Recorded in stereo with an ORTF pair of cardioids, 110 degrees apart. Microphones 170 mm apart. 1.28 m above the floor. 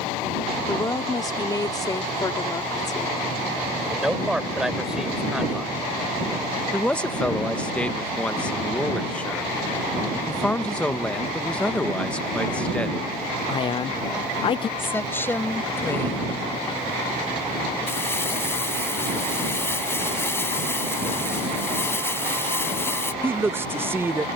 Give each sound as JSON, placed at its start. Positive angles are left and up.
{"t": 0.7, "sound": "a woman speaking", "azimuth_deg": 20}
{"t": 3.9, "sound": "a man speaking", "azimuth_deg": -5}
{"t": 6.7, "sound": "a man speaking", "azimuth_deg": 5}
{"t": 13.5, "sound": "a man speaking", "azimuth_deg": 30}
{"t": 14.8, "sound": "a woman speaking", "azimuth_deg": 10}
{"t": 17.9, "sound": "crumpling", "azimuth_deg": 15}
{"t": 23.2, "sound": "a man speaking", "azimuth_deg": -15}